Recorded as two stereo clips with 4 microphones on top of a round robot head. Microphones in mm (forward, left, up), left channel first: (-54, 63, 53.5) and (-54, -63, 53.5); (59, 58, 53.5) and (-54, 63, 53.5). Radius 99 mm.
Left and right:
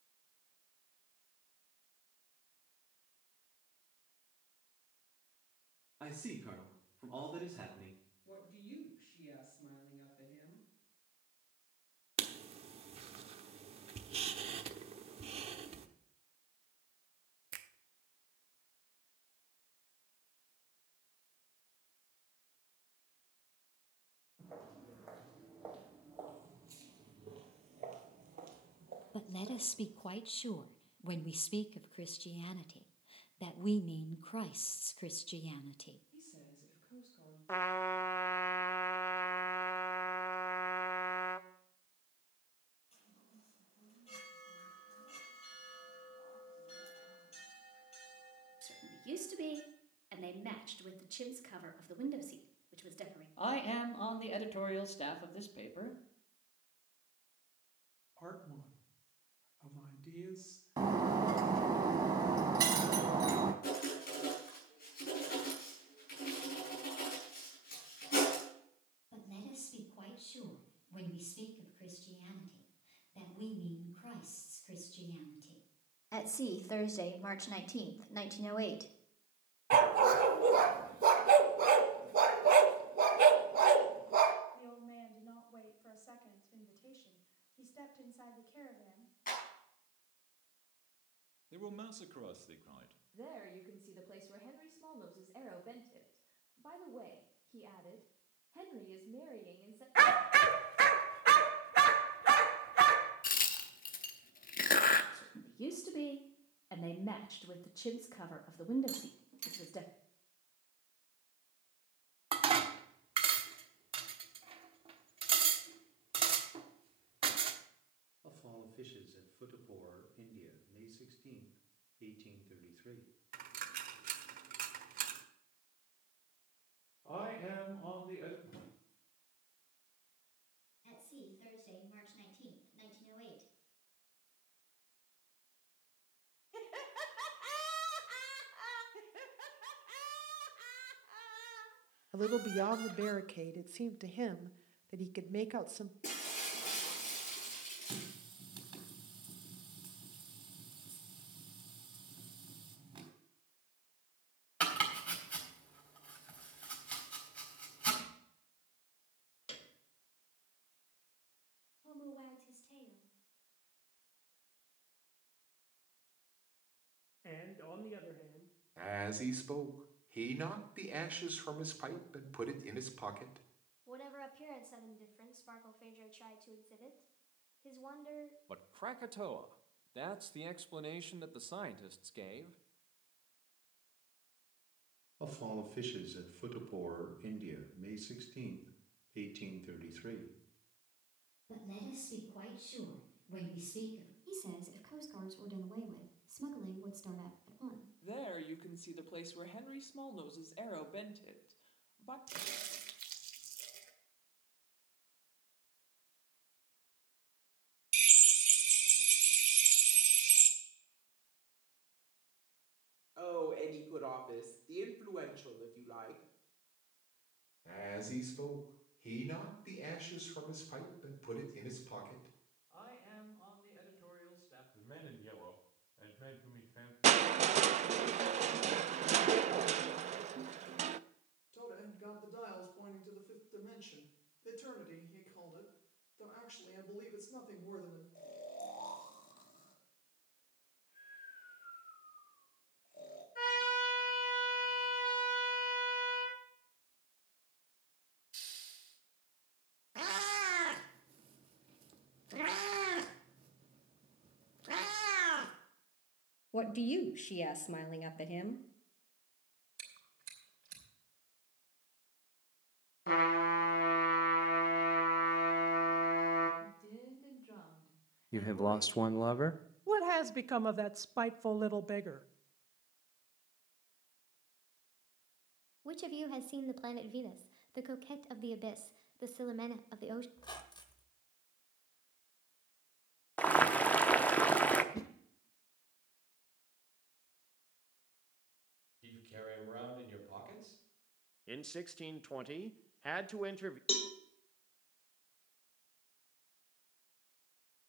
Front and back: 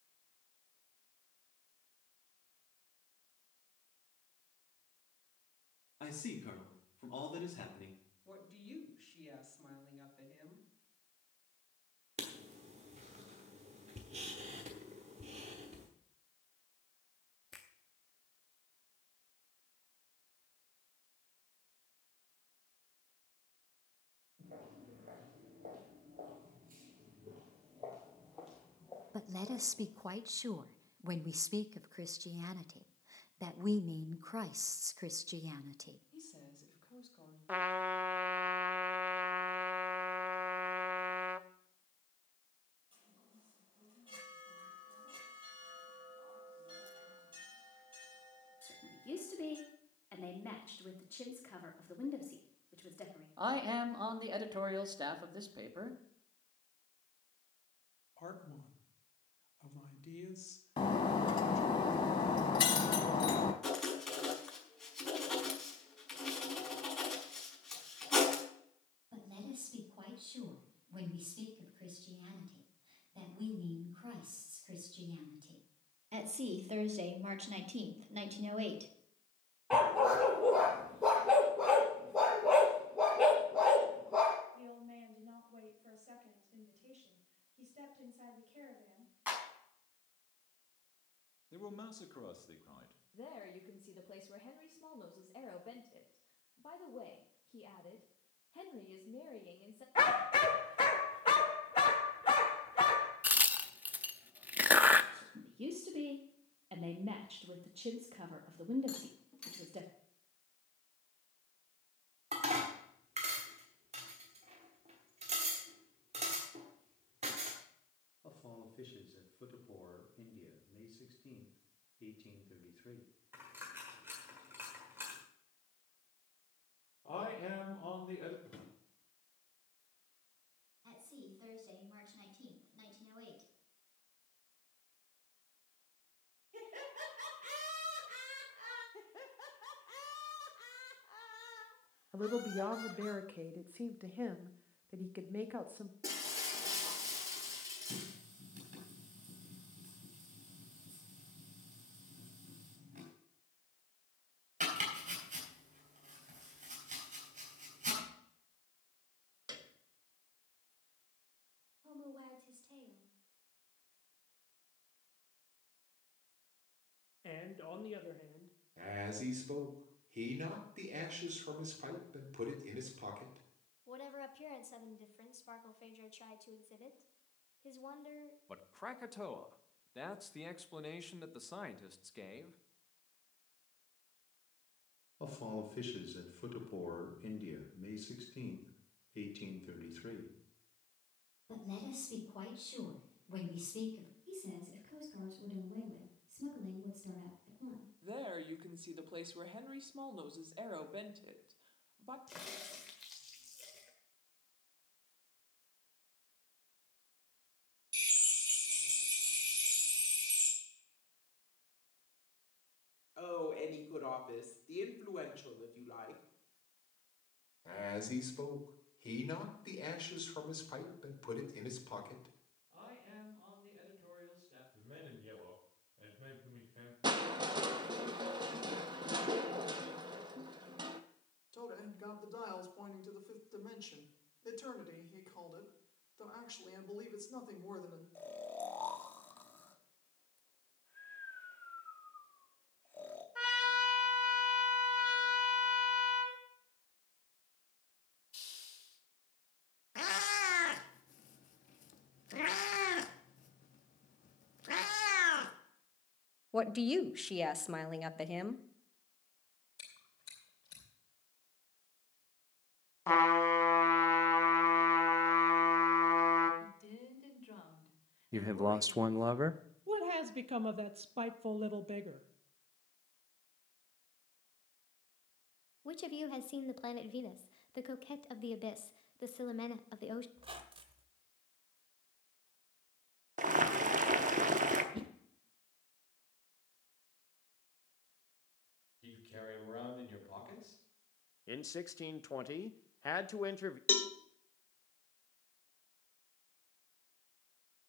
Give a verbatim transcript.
I see, Colonel, from all that is happening. What do you? She asked, smiling up at him. But let us be quite sure, when we speak of Christianity, that we mean Christ's Christianity. He says if Coast Guard... Certainly used to be, and they matched with the chintz cover of the window seat, which was decorated. I am on the editorial staff of this paper. Part one of Ideas. But let us be quite sure, when we speak of Christianity, that we mean Christ's Christianity. At sea, Thursday, March nineteenth, nineteen oh eight. We The old man did not wait for a second invitation. He stepped inside the caravan. They will massacre us, they cried. There you can see the place where Henry Smallnose's arrow bent it. By the way, he added, Henry is marrying in such... Certainly used to be, and they matched with the chintz cover of the window seat, which was decorated. Fall of Fishes at Futtehpore, India, May sixteenth, eighteen thirty-three. I am on the... Ed- At sea, Thursday, March nineteenth, nineteen oh eight. A little beyond the barricade, it seemed to him that he could make out some... Homo wagged his tail. And on the other hand... As he spoke, he knocked the ashes from his pipe and put it in his pocket. Whatever appearance of indifference Sparkle Phaedra tried to exhibit, his wonder... But Krakatoa, that's the explanation that the scientists gave. A Fall of Fishes at Futtehpore, India, May sixteenth, eighteen thirty-three. But let us be quite sure, when we speak of... He says if coast guards were done away with, smuggling would start up at one. There you can see the place where Henry Smallnose's arrow bent it. But... Oh, any good office. The influential, if you like. As he spoke, he knocked the ashes from his pipe and put it in his pocket. I am on the editorial staff. The man in yellow, and man whom he fancied. Toda got the dials pointing to the fifth dimension. Eternity, he called it. Though actually, I believe it's nothing more than a... What do you? She asked, smiling up at him. Dinned and drummed. You have lost one lover? What has become of that spiteful little beggar? Which of you has seen the planet Venus, the coquette of the abyss, the Sillimena of the ocean? You carry them around in your pockets? In sixteen twenty, had to interview...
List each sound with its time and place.
6.0 s a man speaking: 10° right, 1.8 m
8.2 s a woman speaking: 85° left, 5.5 m
12.2 s writing: 135° right, 1.1 m
17.5 s a finger snap: 90° right, 0.8 m
24.4 s footsteps: 175° left, 3.5 m; by 30.1 s 60° right, 2.5 m
29.1 s a woman speaking: 120° left, 0.8 m
36.1 s a woman speaking: 50° left, 4.5 m
37.5 s a trumpet: 125° left, 0.8 m
42.9 s a chime: 130° left, 6.5 m
48.6 s a woman speaking: 75° right, 2.5 m
53.4 s a man speaking: 125° left, 1.6 m
58.2 s a man speaking: 5° left, 2.5 m
60.8 s breaking glass: 35° right, 0.7 m
63.6 s writing: 85° left, 5.5 m
69.1 s a woman speaking: 130° left, 5 m
76.1 s a woman speaking: 155° left, 1.7 m
79.7 s a dog barking: 95° right, 1.9 m
84.5 s a woman speaking: 155° left, 4.5 m
89.3 s a clap: 105° left, 5.5 m
91.5 s a man speaking: 60° right, 1.2 m
93.1 s a woman speaking: 25° right, 1.4 m
100.0 s a dog barking: 65° right, 0.8 m
103.2 s a crack: 100° left, 0.8 m
105.1 s a woman speaking: 150° left, 1.2 m
108.9 s a rattle: 85° right, 2 m
112.3 s dishes clattering: 140° right, 1.3 m
118.2 s a man speaking: 55° right, 2 m
123.3 s a dropped coin: 105° right, 1.2 m
127.0 s a man speaking: 25° left, 2.5 m
128.4 s a drawer: 80° left, 5.5 m
130.8 s a woman speaking: 125° left, 7 m
136.5 s laughter: 175° left, 4.5 m
138.9 s laughter: 70° right, 1.9 m
142.1 s a woman speaking: 105° right, 0.8 m
146.0 s breaking glass: 115° left, 7 m
147.9 s a running tap: 145° right, 3 m
154.6 s chopping: 170° left, 4 m
159.5 s a piano: 125° left, 1.5 m
161.8 s a woman speaking: 130° left, 4 m
167.2 s a man speaking: 20° left, 1.3 m
168.8 s a man speaking: 170° right, 2.5 m
173.9 s a woman speaking: 10° left, 1.8 m
178.5 s a man speaking: 95° right, 0.8 m
185.2 s a man speaking: 45° right, 2.5 m
191.5 s a woman speaking: 40° left, 3.5 m
194.3 s a woman speaking: 150° right, 3.5 m
198.0 s a woman speaking: 135° left, 1.5 m
202.3 s a crack: 90° right, 1.4 m
207.9 s a drill: 120° right, 1.7 m
213.2 s a woman speaking: 30° right, 3 m
217.7 s a man speaking: 50° left, 3.5 m
222.7 s a man speaking: 165° left, 5 m
224.7 s a man speaking: 150° left, 4 m
227.0 s crushing: 125° right, 0.5 m
231.5 s a woman speaking: 50° left, 3.5 m
238.2 s snoring: 70° left, 1.4 m
243.3 s a trumpet: 95° left, 3.5 m
248.3 s a hiss: 55° right, 3.5 m
249.9 s a cat meowing: 30° right, 0.7 m
256.5 s a woman speaking: 90° left, 1.0 m
259.8 s chewing: 65° right, 3 m
263.1 s a trumpet: 65° left, 2 m
266.6 s a woman speaking: 20° left, 3 m
268.3 s a man speaking: 135° left, 0.6 m
269.9 s a woman speaking: 155° right, 0.6 m
275.9 s a woman speaking: 40° right, 0.8 m
280.4 s a squeak: 140° left, 0.8 m
283.4 s boiling: 170° left, 0.9 m
284.9 s a whoosh: 145° left, 0.7 m
289.0 s a man speaking: 50° right, 3.5 m
291.5 s a man speaking: 10° left, 0.5 m
293.9 s a cowbell: 65° left, 1.4 m